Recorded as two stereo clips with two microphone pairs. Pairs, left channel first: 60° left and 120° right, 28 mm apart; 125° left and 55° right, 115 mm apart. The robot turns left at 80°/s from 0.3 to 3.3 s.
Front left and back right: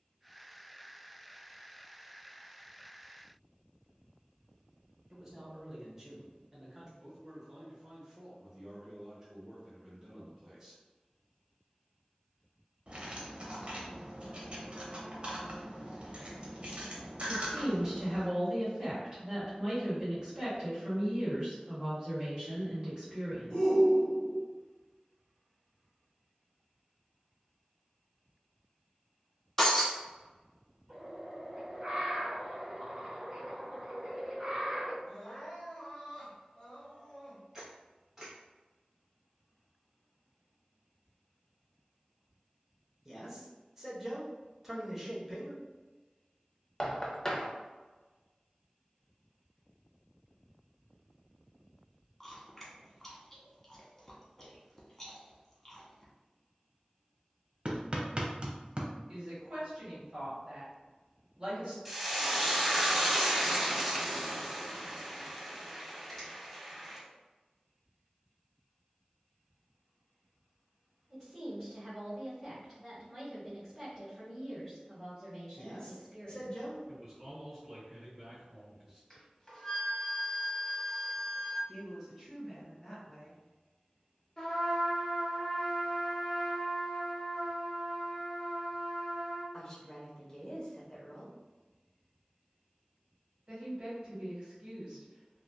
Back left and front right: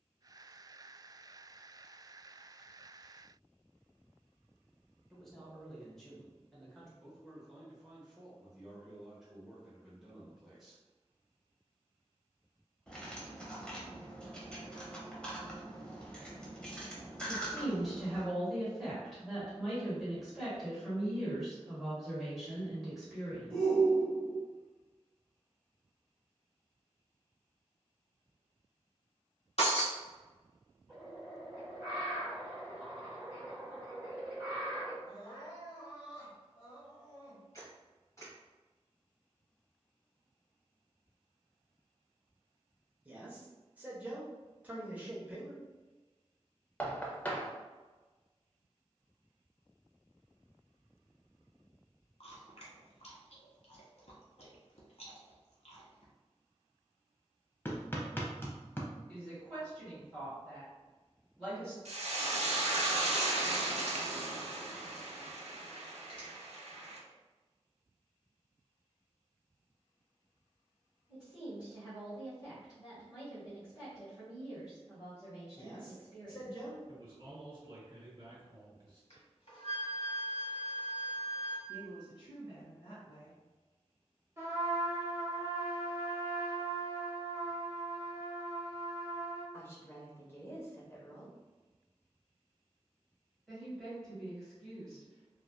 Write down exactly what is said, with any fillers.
It was now early in June, and the country. Both were inclined to find fault with the archaeological work that had been done on the place. It seemed to have all the effect that might have been expected from years of observation and experience. "Yes?" said Joe, turning the shade paler. It is a questioning thought that, like a It seemed to have all the effect that might have been expected from years of observation and "Yes?" said experience. Joe. It was almost like getting back home to. s- Diego was a true man in that way. "I should rather think it is," said the Earl. Then he begged to be excused.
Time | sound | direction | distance
5.1 | a man speaking | 155° right | 0.9 m
7.0 | a man speaking | 135° right | 0.9 m
12.9 | cutlery clinking | 155° right | 0.7 m
17.2 | a woman speaking | 145° right | 1.5 m
23.5 | a shout | 50° left | 1.6 m
29.6 | breaking glass | 145° left | 1.5 m
30.9 | a bird | 125° right | 1.3 m
35.1 | crying | 145° left | 1.1 m
37.5 | a camera shutter | straight behind | 1.3 m
43.0 | a man speaking | 95° right | 0.8 m
46.8 | knocking | 85° left | 0.5 m
52.2 | chewing | 145° left | 0.8 m
57.6 | hammering | 165° right | 0.6 m
59.1 | a woman speaking | 155° right | 1.9 m
61.9 | frying | 40° right | 0.6 m
66.1 | a finger snap | 145° left | 1.3 m
71.1 | a woman speaking | 155° left | 1.3 m
75.6 | a man speaking | 105° left | 1.2 m
76.9 | a man speaking | 60° right | 1.6 m
79.1 | a flute | 130° left | 1.4 m
81.7 | a woman speaking | 150° left | 2.0 m
84.4 | a trumpet | straight ahead | 0.8 m
89.5 | a woman speaking | 95° left | 0.8 m
93.5 | a woman speaking | 150° right | 1.8 m